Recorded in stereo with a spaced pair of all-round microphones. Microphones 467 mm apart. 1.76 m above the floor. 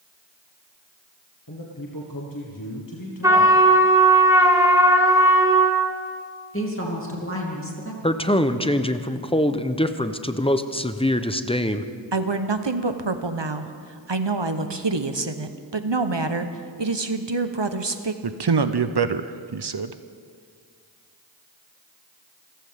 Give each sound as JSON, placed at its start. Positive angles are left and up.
{"t": 1.5, "sound": "a man speaking", "side_deg": 45, "distance_m": 1.5}
{"t": 3.2, "sound": "a trumpet", "side_deg": -10, "distance_m": 1.6}
{"t": 6.5, "sound": "a woman speaking", "side_deg": 30, "distance_m": 2.5}
{"t": 8.0, "sound": "a man speaking", "side_deg": 10, "distance_m": 0.7}
{"t": 12.1, "sound": "a woman speaking", "side_deg": -70, "distance_m": 1.0}
{"t": 18.2, "sound": "a man speaking", "side_deg": -60, "distance_m": 0.6}